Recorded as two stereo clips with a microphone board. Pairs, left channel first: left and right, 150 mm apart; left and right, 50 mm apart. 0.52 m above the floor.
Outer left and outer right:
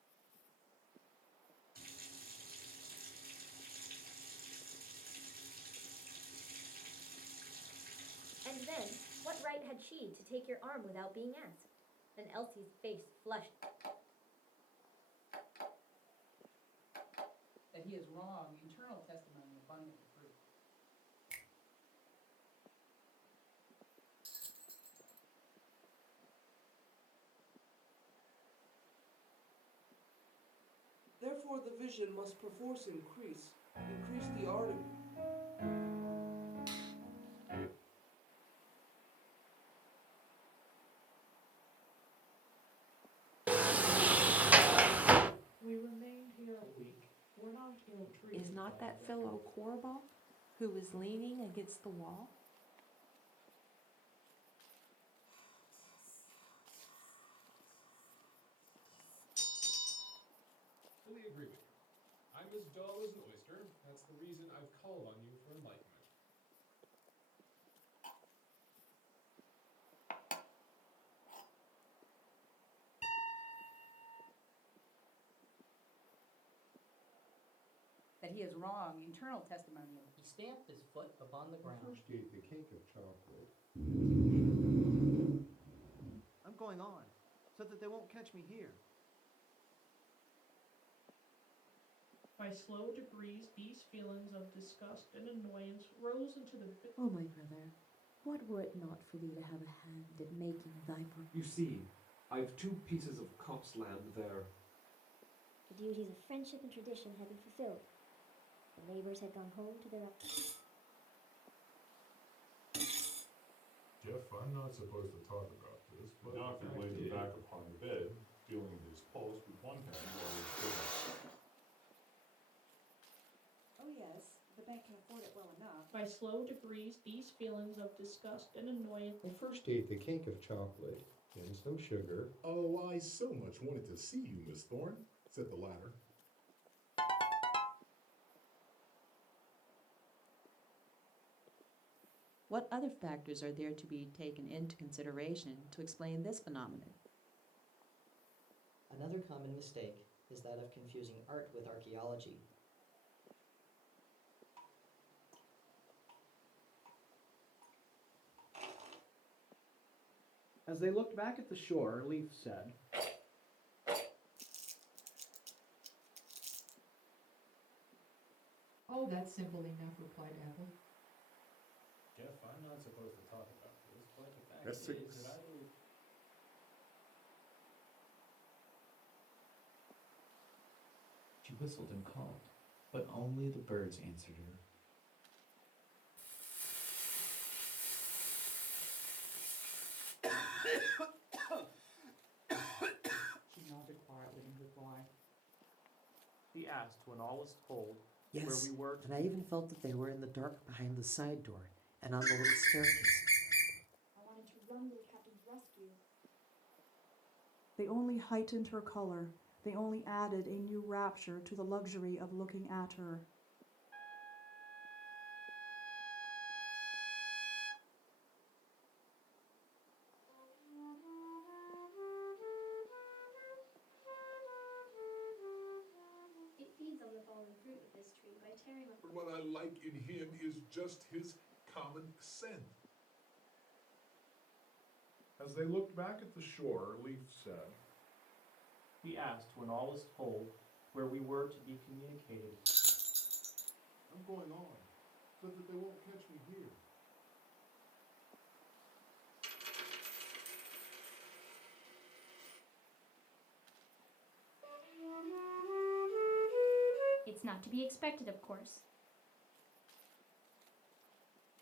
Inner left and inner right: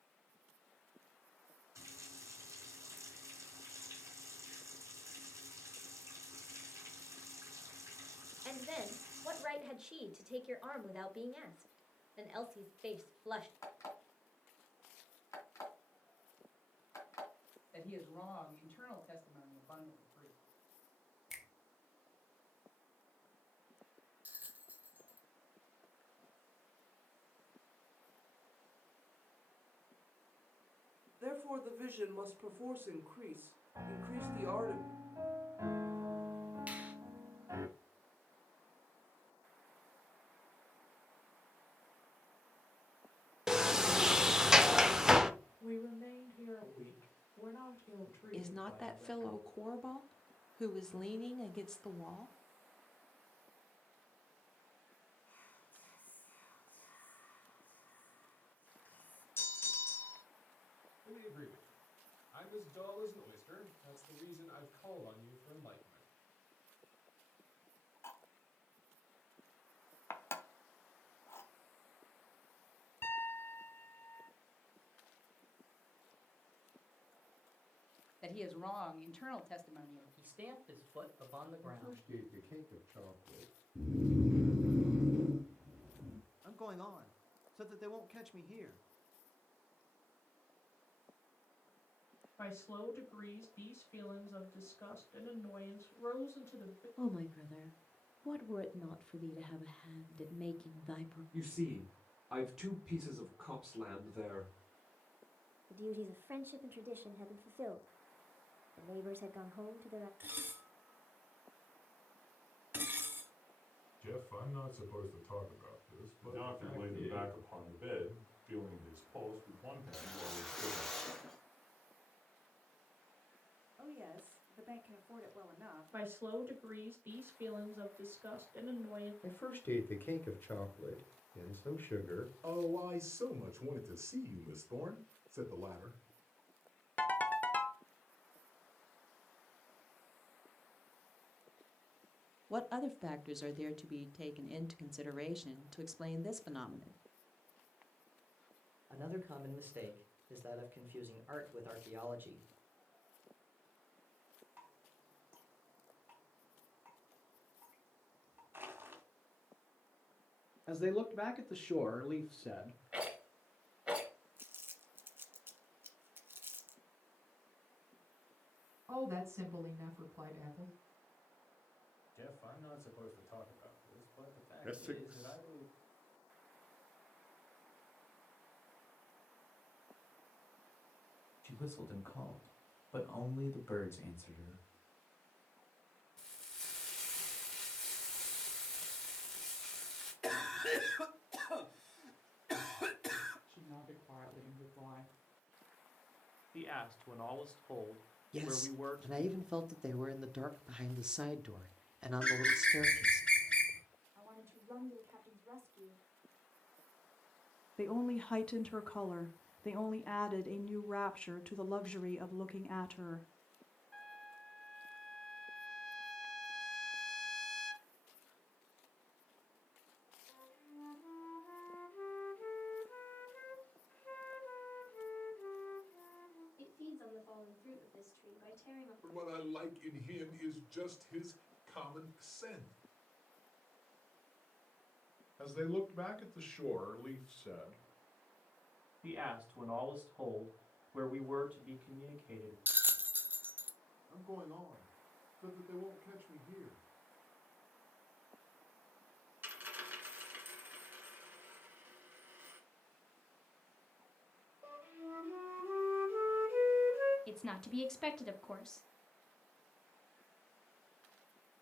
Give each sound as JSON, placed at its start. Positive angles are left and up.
{"t": 1.8, "sound": "a running tap", "side_deg": -80, "distance_m": 3.5}
{"t": 8.4, "sound": "a woman speaking", "side_deg": -10, "distance_m": 1.6}
{"t": 13.6, "sound": "an alarm clock", "side_deg": 85, "distance_m": 3.0}
{"t": 17.7, "sound": "a woman speaking", "side_deg": 30, "distance_m": 3.0}
{"t": 21.3, "sound": "a finger snap", "side_deg": -5, "distance_m": 1.6}
{"t": 24.2, "sound": "a bell", "side_deg": -40, "distance_m": 1.2}
{"t": 31.2, "sound": "a woman speaking", "side_deg": -45, "distance_m": 1.6}
{"t": 33.8, "sound": "a piano", "side_deg": -80, "distance_m": 0.8}
{"t": 36.7, "sound": "a finger snap", "side_deg": -30, "distance_m": 1.3}
{"t": 43.5, "sound": "a sliding door", "side_deg": -10, "distance_m": 0.6}
{"t": 45.6, "sound": "a woman speaking", "side_deg": 60, "distance_m": 2.5}
{"t": 48.3, "sound": "a woman speaking", "side_deg": 10, "distance_m": 1.0}
{"t": 55.3, "sound": "whispering", "side_deg": 35, "distance_m": 0.7}
{"t": 59.4, "sound": "a bell", "side_deg": 50, "distance_m": 1.2}
{"t": 61.0, "sound": "a man speaking", "side_deg": 70, "distance_m": 3.0}
{"t": 68.0, "sound": "cutlery clinking", "side_deg": 60, "distance_m": 0.9}
{"t": 73.0, "sound": "a piano", "side_deg": 50, "distance_m": 0.5}
{"t": 78.2, "sound": "a woman speaking", "side_deg": 15, "distance_m": 0.9}
{"t": 80.2, "sound": "a man speaking", "side_deg": -30, "distance_m": 2.0}
{"t": 81.6, "sound": "a man speaking", "side_deg": -55, "distance_m": 3.0}
{"t": 83.8, "sound": "snoring", "side_deg": -10, "distance_m": 2.5}
{"t": 86.4, "sound": "a man speaking", "side_deg": -5, "distance_m": 0.7}
{"t": 92.4, "sound": "a woman speaking", "side_deg": 55, "distance_m": 3.0}
{"t": 97.0, "sound": "a woman speaking", "side_deg": 20, "distance_m": 0.8}
{"t": 101.3, "sound": "a man speaking", "side_deg": -10, "distance_m": 1.8}
{"t": 105.7, "sound": "a woman speaking", "side_deg": -45, "distance_m": 0.9}
{"t": 110.2, "sound": "dishes clattering", "side_deg": -45, "distance_m": 1.1}
{"t": 114.0, "sound": "a man speaking", "side_deg": 30, "distance_m": 4.5}
{"t": 116.2, "sound": "a man speaking", "side_deg": -35, "distance_m": 3.0}
{"t": 119.9, "sound": "a whoosh", "side_deg": 10, "distance_m": 1.4}
{"t": 123.8, "sound": "a woman speaking", "side_deg": -35, "distance_m": 1.5}
{"t": 125.9, "sound": "a woman speaking", "side_deg": -45, "distance_m": 2.0}
{"t": 129.2, "sound": "a man speaking", "side_deg": 40, "distance_m": 1.5}
{"t": 132.4, "sound": "a man speaking", "side_deg": -65, "distance_m": 1.7}
{"t": 137.0, "sound": "a ringtone", "side_deg": 35, "distance_m": 0.8}
{"t": 142.5, "sound": "a woman speaking", "side_deg": -5, "distance_m": 0.6}
{"t": 148.9, "sound": "a man speaking", "side_deg": -40, "distance_m": 1.6}
{"t": 154.6, "sound": "dripping", "side_deg": -40, "distance_m": 3.0}
{"t": 158.5, "sound": "crushing", "side_deg": -50, "distance_m": 1.8}
{"t": 160.7, "sound": "a man speaking", "side_deg": 10, "distance_m": 0.8}
{"t": 162.9, "sound": "a rattle", "side_deg": -20, "distance_m": 3.0}
{"t": 164.4, "sound": "crumpling", "side_deg": -50, "distance_m": 1.2}
{"t": 168.9, "sound": "a woman speaking", "side_deg": -65, "distance_m": 3.0}
{"t": 172.2, "sound": "a man speaking", "side_deg": 65, "distance_m": 2.5}
{"t": 174.6, "sound": "a man speaking", "side_deg": -25, "distance_m": 0.7}
{"t": 181.4, "sound": "a man speaking", "side_deg": 55, "distance_m": 2.5}
{"t": 186.2, "sound": "frying", "side_deg": 10, "distance_m": 1.9}
{"t": 190.2, "sound": "a cough", "side_deg": 5, "distance_m": 1.2}
{"t": 193.5, "sound": "a woman speaking", "side_deg": 20, "distance_m": 1.5}
{"t": 196.5, "sound": "a man speaking", "side_deg": 20, "distance_m": 1.1}
{"t": 198.3, "sound": "a man speaking", "side_deg": -15, "distance_m": 0.8}
{"t": 202.2, "sound": "a bird", "side_deg": 20, "distance_m": 1.2}
{"t": 204.2, "sound": "a woman speaking", "side_deg": -55, "distance_m": 1.8}
{"t": 207.8, "sound": "a woman speaking", "side_deg": 20, "distance_m": 0.7}
{"t": 213.9, "sound": "a trumpet", "side_deg": 10, "distance_m": 0.9}
{"t": 220.3, "sound": "a flute", "side_deg": 35, "distance_m": 0.7}
{"t": 226.6, "sound": "a woman speaking", "side_deg": 70, "distance_m": 3.5}
{"t": 229.0, "sound": "a man speaking", "side_deg": 0, "distance_m": 2.5}
{"t": 235.4, "sound": "a man speaking", "side_deg": 15, "distance_m": 2.0}
{"t": 239.0, "sound": "a man speaking", "side_deg": -20, "distance_m": 3.0}
{"t": 242.7, "sound": "a bell", "side_deg": -45, "distance_m": 0.6}
{"t": 244.1, "sound": "a man speaking", "side_deg": -40, "distance_m": 1.3}
{"t": 249.4, "sound": "a dropped coin", "side_deg": -40, "distance_m": 2.5}
{"t": 254.6, "sound": "a flute", "side_deg": -40, "distance_m": 3.0}
{"t": 257.3, "sound": "a woman speaking", "side_deg": 10, "distance_m": 1.0}